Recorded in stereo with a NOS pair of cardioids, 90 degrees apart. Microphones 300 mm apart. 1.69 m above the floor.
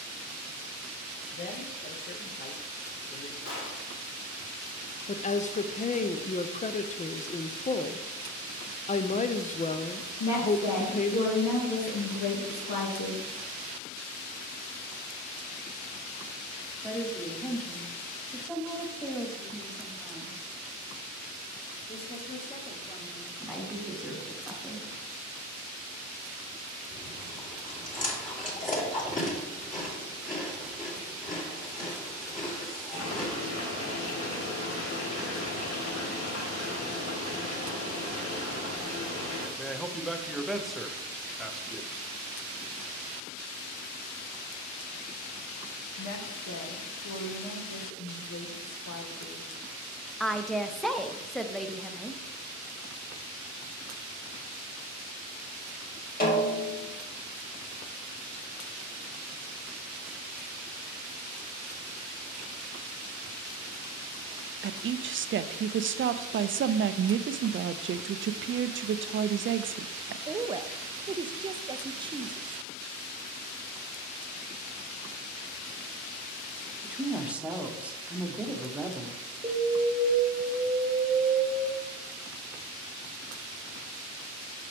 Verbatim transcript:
Then, at a certain height, it is enough. But as for paying your creditors in full, I might as well Next hope day, to pay them. You will know this in great disquietude. That is the intention. But somehow it fails with me sometimes. This has no second from me. I think it deserves it something. May I help you back to your bed, sir? Asked you. Next day, your room was in great disquietude. I dare say, said Lady Henry. At each step he was stopped by some magnificent object which appeared to retard his exit. Oh well, it is just as he chooses. Between ourselves, I'm a bit of a rebel.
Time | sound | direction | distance
1.3 | a man speaking | 35° left | 1.3 m
3.5 | a gunshot | 45° left | 2.5 m
5.1 | a woman speaking | 25° left | 0.6 m
10.2 | a woman speaking | 60° left | 1.6 m
16.8 | a woman speaking | 5° left | 2 m
21.9 | a woman speaking | 20° left | 1.8 m
23.4 | a woman speaking | straight ahead | 2 m
26.9 | chewing | 25° left | 3 m
32.9 | boiling | 65° left | 3.5 m
39.6 | a man speaking | straight ahead | 0.8 m
46.0 | a woman speaking | 65° left | 1.4 m
50.2 | a woman speaking | straight ahead | 0.7 m
56.2 | a snare drum | 30° left | 2.5 m
64.6 | a woman speaking | 40° right | 0.5 m
70.3 | a woman speaking | 15° right | 0.5 m
76.8 | a woman speaking | 5° right | 1.2 m
79.4 | an alarm | 15° right | 1.3 m